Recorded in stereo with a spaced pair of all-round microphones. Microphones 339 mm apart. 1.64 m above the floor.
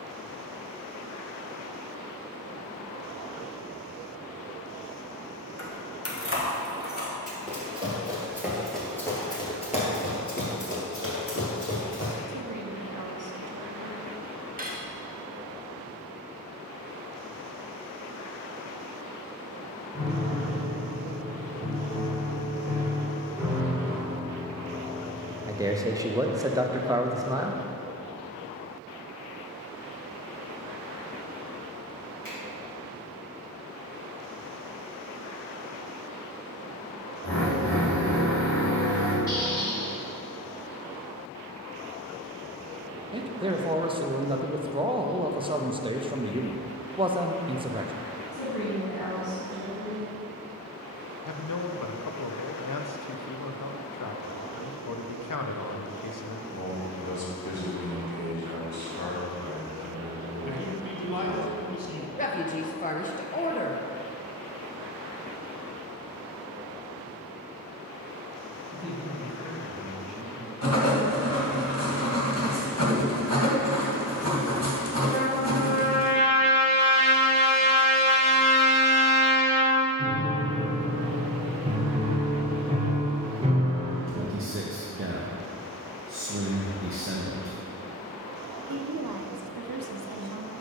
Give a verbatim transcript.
I dare say she would, said Doctor Carr with a smile. It therefore assumed that the withdrawal of the southern states from the Union was an insurrection. I've known but a couple of old aunts to keep without travel, or to be counted on in case of it. Oh, he doesn't physically engage on his part. If you be polite, you see refugees furnished to order. Swing descendant.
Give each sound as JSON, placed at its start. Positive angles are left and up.
{"t": 5.6, "sound": "keys jangling", "side_deg": 50, "distance_m": 0.8}
{"t": 7.3, "sound": "running footsteps", "side_deg": -20, "distance_m": 1.9}
{"t": 12.3, "sound": "a woman speaking", "side_deg": -60, "distance_m": 0.9}
{"t": 14.6, "sound": "cutlery clinking", "side_deg": -25, "distance_m": 0.7}
{"t": 19.9, "sound": "a piano", "side_deg": -5, "distance_m": 1.3}
{"t": 25.5, "sound": "a man speaking", "side_deg": -10, "distance_m": 0.5}
{"t": 32.2, "sound": "a finger snap", "side_deg": 70, "distance_m": 2.5}
{"t": 37.2, "sound": "a drill", "side_deg": 50, "distance_m": 1.6}
{"t": 39.3, "sound": "a squeak", "side_deg": 10, "distance_m": 1.8}
{"t": 43.1, "sound": "a man speaking", "side_deg": -15, "distance_m": 0.5}
{"t": 48.3, "sound": "a woman speaking", "side_deg": 75, "distance_m": 1.9}
{"t": 51.2, "sound": "a man speaking", "side_deg": 60, "distance_m": 0.6}
{"t": 56.5, "sound": "a man speaking", "side_deg": 80, "distance_m": 1.7}
{"t": 60.4, "sound": "a man speaking", "side_deg": 65, "distance_m": 0.9}
{"t": 62.2, "sound": "a woman speaking", "side_deg": 20, "distance_m": 0.7}
{"t": 68.7, "sound": "a man speaking", "side_deg": 0, "distance_m": 2.0}
{"t": 70.6, "sound": "writing", "side_deg": -50, "distance_m": 2.0}
{"t": 75.1, "sound": "a trumpet", "side_deg": 15, "distance_m": 1.5}
{"t": 80.0, "sound": "a piano", "side_deg": -15, "distance_m": 0.7}
{"t": 84.1, "sound": "a man speaking", "side_deg": -35, "distance_m": 0.6}
{"t": 88.7, "sound": "a woman speaking", "side_deg": -75, "distance_m": 0.6}